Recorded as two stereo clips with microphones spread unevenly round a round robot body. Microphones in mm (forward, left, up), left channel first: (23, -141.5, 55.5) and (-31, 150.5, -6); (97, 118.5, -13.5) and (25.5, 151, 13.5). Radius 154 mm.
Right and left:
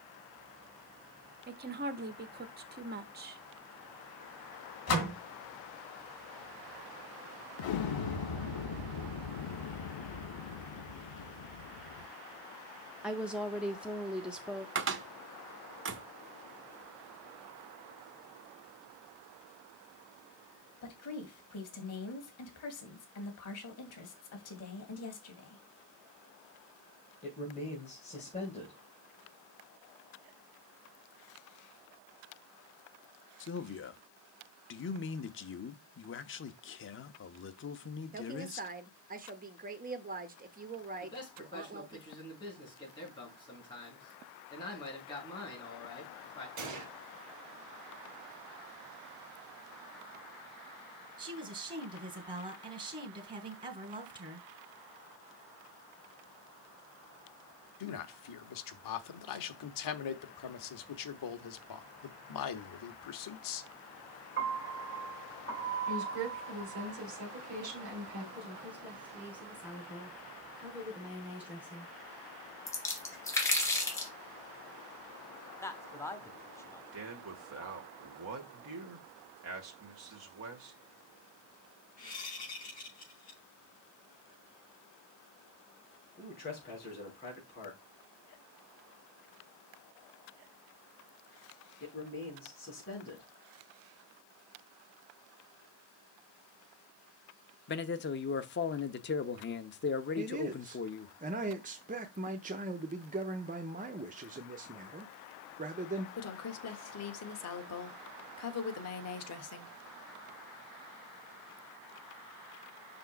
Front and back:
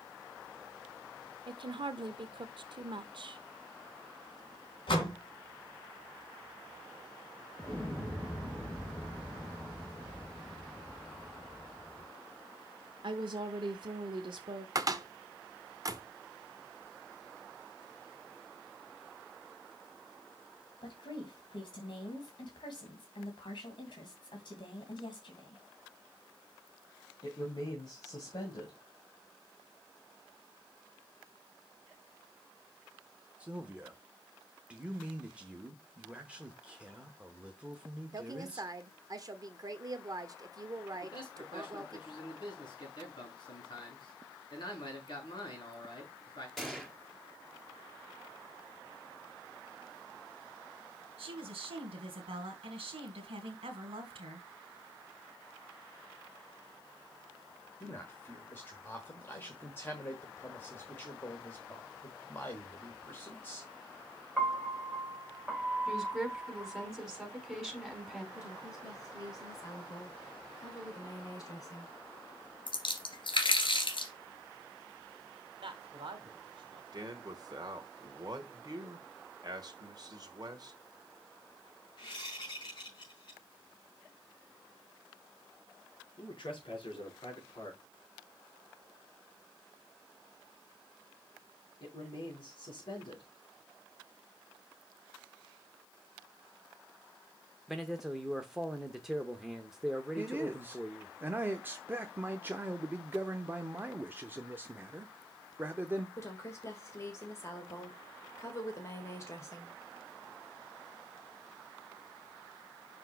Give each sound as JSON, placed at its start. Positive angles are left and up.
{"t": 1.5, "sound": "a woman speaking", "azimuth_deg": 130, "distance_m": 1.1}
{"t": 4.9, "sound": "a door slam", "azimuth_deg": -30, "distance_m": 3.0}
{"t": 7.6, "sound": "an explosion", "azimuth_deg": -95, "distance_m": 0.6}
{"t": 13.0, "sound": "a woman speaking", "azimuth_deg": 170, "distance_m": 0.8}
{"t": 14.8, "sound": "a cupboard door", "azimuth_deg": 100, "distance_m": 1.0}
{"t": 20.8, "sound": "a woman speaking", "azimuth_deg": -30, "distance_m": 2.5}
{"t": 27.2, "sound": "a man speaking", "azimuth_deg": -5, "distance_m": 3.0}
{"t": 33.4, "sound": "a man speaking", "azimuth_deg": -100, "distance_m": 0.7}
{"t": 38.1, "sound": "a woman speaking", "azimuth_deg": 110, "distance_m": 1.3}
{"t": 41.0, "sound": "a man speaking", "azimuth_deg": 0, "distance_m": 5.5}
{"t": 46.6, "sound": "a gunshot", "azimuth_deg": 65, "distance_m": 3.0}
{"t": 51.2, "sound": "a woman speaking", "azimuth_deg": 160, "distance_m": 1.6}
{"t": 57.8, "sound": "a man speaking", "azimuth_deg": -70, "distance_m": 1.2}
{"t": 64.4, "sound": "a piano", "azimuth_deg": 60, "distance_m": 2.5}
{"t": 65.9, "sound": "a woman speaking", "azimuth_deg": 60, "distance_m": 3.5}
{"t": 68.3, "sound": "a woman speaking", "azimuth_deg": 20, "distance_m": 4.0}
{"t": 72.7, "sound": "a splash", "azimuth_deg": 0, "distance_m": 1.9}
{"t": 75.6, "sound": "a man speaking", "azimuth_deg": -170, "distance_m": 1.2}
{"t": 76.9, "sound": "a man speaking", "azimuth_deg": 105, "distance_m": 1.6}
{"t": 82.0, "sound": "a whoosh", "azimuth_deg": -10, "distance_m": 5.5}
{"t": 86.2, "sound": "a man speaking", "azimuth_deg": -15, "distance_m": 5.5}
{"t": 91.8, "sound": "a man speaking", "azimuth_deg": -20, "distance_m": 5.5}
{"t": 97.7, "sound": "a man speaking", "azimuth_deg": -65, "distance_m": 0.8}
{"t": 100.2, "sound": "a man speaking", "azimuth_deg": 75, "distance_m": 0.8}
{"t": 106.2, "sound": "a woman speaking", "azimuth_deg": -40, "distance_m": 1.5}